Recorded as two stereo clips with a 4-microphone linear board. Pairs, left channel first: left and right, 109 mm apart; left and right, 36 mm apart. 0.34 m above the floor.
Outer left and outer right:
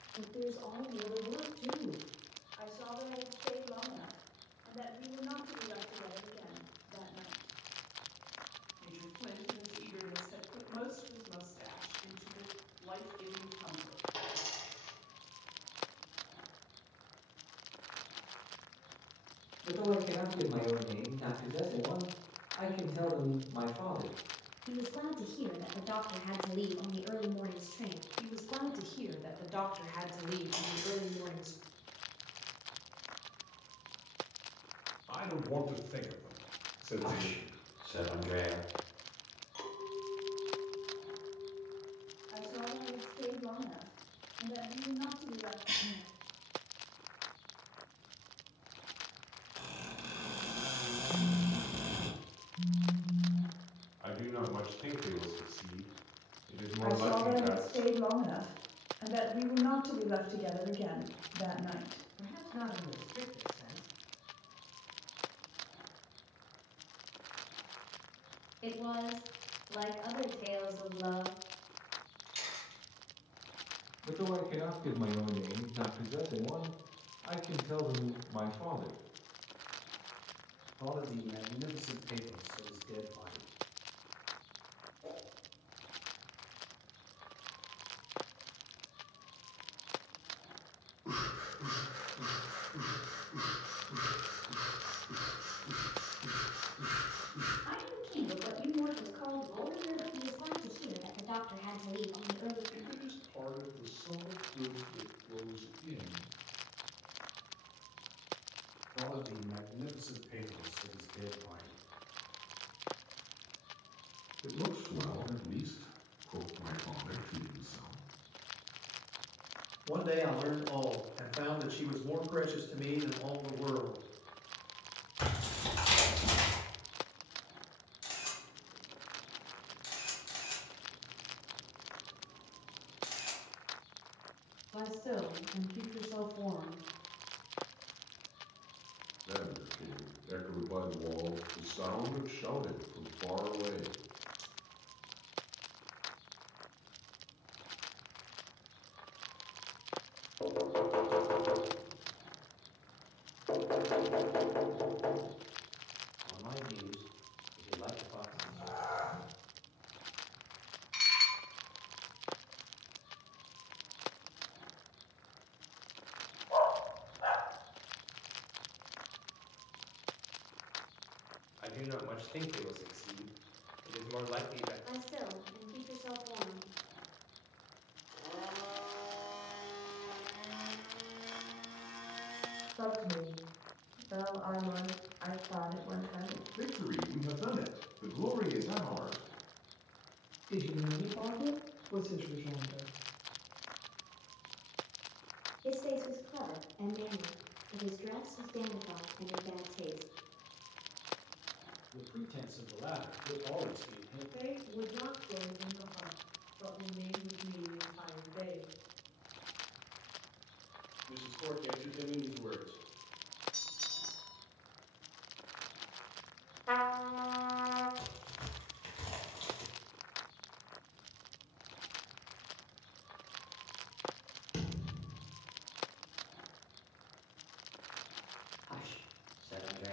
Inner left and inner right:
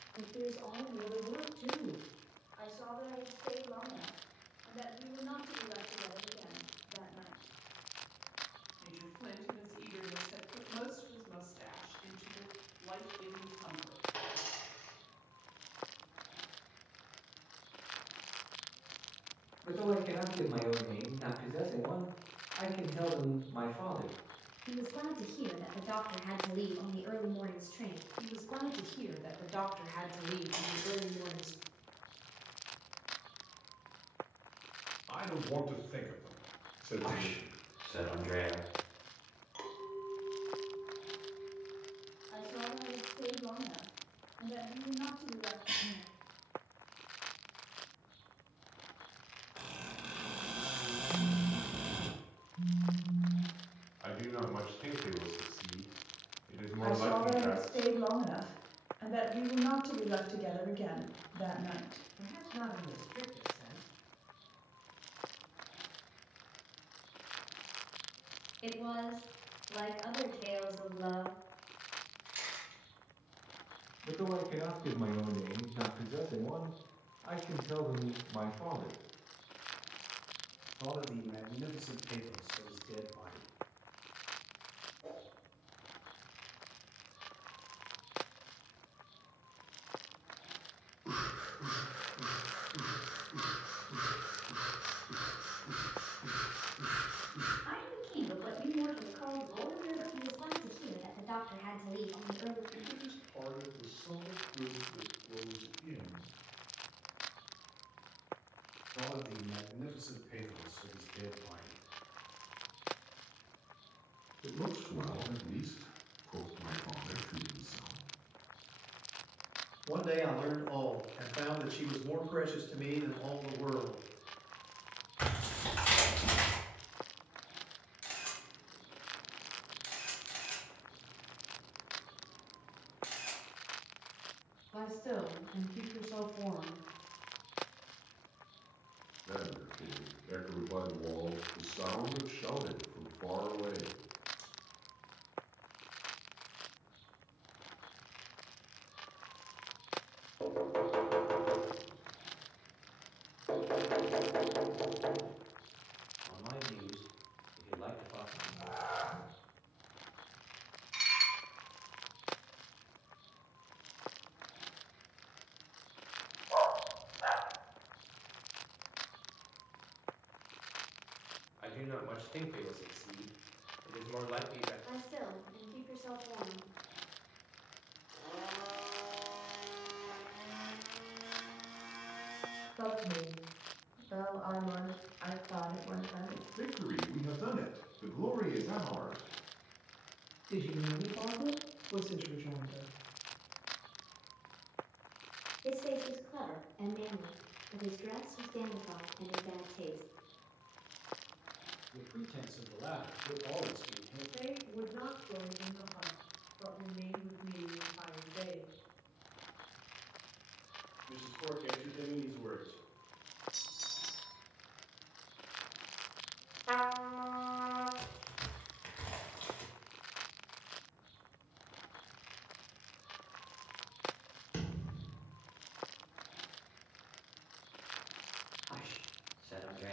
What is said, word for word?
But there's all the other work, too. I saw that I had stayed long enough, and that we were not to be left together again that night. Major Flint, in his eagerness, had put most of his mustache into the life-giving tumbler. But though I cannot give my own name, not possessing one, I can tell them my father. He was glad to hear that the doctor had to leave on the early morning's train. He was glad to hear that the doctor had to leave on the early morning's train. I don't want to think of them, said Hush, said Andrea. I saw that I had stayed long enough, and that we were not to be left together. I do not much think they will succeed. It is more I saw that I had stayed long enough, and that we were not to be left together again that night. Perhaps not in the strictest sense. It was like other tales of love. But though I cannot give my own name, not possessing one, I can tell them my father. Thought of the magnificent pathos of his dead body. I'm the king of what you mortals call the Golden River. He was glad to hear that the doctor had to leave on the early... If it is part of the sum of goods that flows in... Thought of the magnificent pathos of his dead body. It looks well, at least, quoth my father to himself. One day I learned all, and found that she was more precious to me than all the world. Lie still, and keep yourself warm. Then there came, echoed by the walls, the sound of shouting from far away. On my views, if you'd like to talk... I do not much think they will succeed. It is more likely that... Lie still, and keep yourself warm. Love me. Thou, our Lord, art God at one time. Victory, we have done it. The glory is ours. Did you hear me, Father? Was his rejoinder. His face was clever and manly, but his dress was dandified and in bad taste. The pretense of the latter would always be enhanced. Faith would not join in the heart, but remain with me the entire day. Missus Cork answered him in these words. Hush, said Andrea.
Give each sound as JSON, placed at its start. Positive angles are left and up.
{"t": 0.2, "sound": "a woman speaking", "side_deg": 25, "distance_m": 1.0}
{"t": 2.6, "sound": "a woman speaking", "side_deg": 10, "distance_m": 1.0}
{"t": 8.8, "sound": "a woman speaking", "side_deg": 10, "distance_m": 1.1}
{"t": 14.1, "sound": "a dropped coin", "side_deg": 55, "distance_m": 1.1}
{"t": 19.6, "sound": "a man speaking", "side_deg": 50, "distance_m": 1.5}
{"t": 24.7, "sound": "a woman speaking", "side_deg": 55, "distance_m": 1.7}
{"t": 28.2, "sound": "a woman speaking", "side_deg": 0, "distance_m": 0.9}
{"t": 30.5, "sound": "a dropped coin", "side_deg": 65, "distance_m": 1.4}
{"t": 35.1, "sound": "a man speaking", "side_deg": 25, "distance_m": 1.2}
{"t": 37.0, "sound": "a man speaking", "side_deg": 40, "distance_m": 1.7}
{"t": 39.5, "sound": "a clink", "side_deg": -20, "distance_m": 0.6}
{"t": 42.3, "sound": "a woman speaking", "side_deg": 30, "distance_m": 1.3}
{"t": 45.6, "sound": "a cough", "side_deg": -25, "distance_m": 1.2}
{"t": 49.6, "sound": "a squeak", "side_deg": -25, "distance_m": 0.5}
{"t": 51.1, "sound": "a phone buzzing", "side_deg": 75, "distance_m": 1.4}
{"t": 54.0, "sound": "a man speaking", "side_deg": -50, "distance_m": 1.2}
{"t": 56.8, "sound": "a woman speaking", "side_deg": 15, "distance_m": 1.0}
{"t": 62.2, "sound": "a man speaking", "side_deg": 10, "distance_m": 1.0}
{"t": 68.6, "sound": "a woman speaking", "side_deg": 25, "distance_m": 0.9}
{"t": 72.3, "sound": "a camera shutter", "side_deg": -65, "distance_m": 0.8}
{"t": 74.0, "sound": "a man speaking", "side_deg": 0, "distance_m": 1.3}
{"t": 80.8, "sound": "a man speaking", "side_deg": 20, "distance_m": 1.0}
{"t": 85.0, "sound": "a whoosh", "side_deg": -15, "distance_m": 1.8}
{"t": 91.0, "sound": "breathing", "side_deg": -25, "distance_m": 1.2}
{"t": 97.7, "sound": "a woman speaking", "side_deg": 0, "distance_m": 1.8}
{"t": 100.1, "sound": "a woman speaking", "side_deg": 60, "distance_m": 1.7}
{"t": 102.7, "sound": "a man speaking", "side_deg": -20, "distance_m": 2.0}
{"t": 108.9, "sound": "a man speaking", "side_deg": -20, "distance_m": 1.9}
{"t": 114.4, "sound": "a man speaking", "side_deg": 15, "distance_m": 1.2}
{"t": 119.9, "sound": "a man speaking", "side_deg": -20, "distance_m": 1.1}
{"t": 125.2, "sound": "tearing paper", "side_deg": 45, "distance_m": 1.3}
{"t": 128.0, "sound": "a camera shutter", "side_deg": 40, "distance_m": 1.0}
{"t": 134.7, "sound": "a woman speaking", "side_deg": 60, "distance_m": 1.6}
{"t": 139.3, "sound": "a man speaking", "side_deg": -15, "distance_m": 0.9}
{"t": 144.4, "sound": "scissors", "side_deg": -65, "distance_m": 0.6}
{"t": 150.4, "sound": "knocking", "side_deg": 20, "distance_m": 0.5}
{"t": 156.3, "sound": "a man speaking", "side_deg": 20, "distance_m": 0.8}
{"t": 158.3, "sound": "a cat meowing", "side_deg": 30, "distance_m": 0.5}
{"t": 160.9, "sound": "dishes clattering", "side_deg": -5, "distance_m": 0.6}
{"t": 166.5, "sound": "a dog barking", "side_deg": 50, "distance_m": 0.9}
{"t": 171.6, "sound": "a man speaking", "side_deg": 0, "distance_m": 0.9}
{"t": 174.8, "sound": "a woman speaking", "side_deg": 0, "distance_m": 0.8}
{"t": 178.1, "sound": "a blender", "side_deg": 10, "distance_m": 0.8}
{"t": 182.8, "sound": "a woman speaking", "side_deg": -15, "distance_m": 1.1}
{"t": 186.6, "sound": "a man speaking", "side_deg": 30, "distance_m": 1.1}
{"t": 190.5, "sound": "a woman speaking", "side_deg": 15, "distance_m": 1.7}
{"t": 195.6, "sound": "a woman speaking", "side_deg": -40, "distance_m": 1.2}
{"t": 201.9, "sound": "a man speaking", "side_deg": 20, "distance_m": 1.1}
{"t": 204.3, "sound": "a woman speaking", "side_deg": 30, "distance_m": 1.4}
{"t": 211.1, "sound": "a man speaking", "side_deg": -35, "distance_m": 1.3}
{"t": 213.5, "sound": "a bell", "side_deg": 5, "distance_m": 0.6}
{"t": 216.7, "sound": "a trumpet", "side_deg": 10, "distance_m": 0.5}
{"t": 218.0, "sound": "a crack", "side_deg": 50, "distance_m": 0.8}
{"t": 224.5, "sound": "a thud", "side_deg": 80, "distance_m": 0.9}
{"t": 228.7, "sound": "a man speaking", "side_deg": 30, "distance_m": 1.7}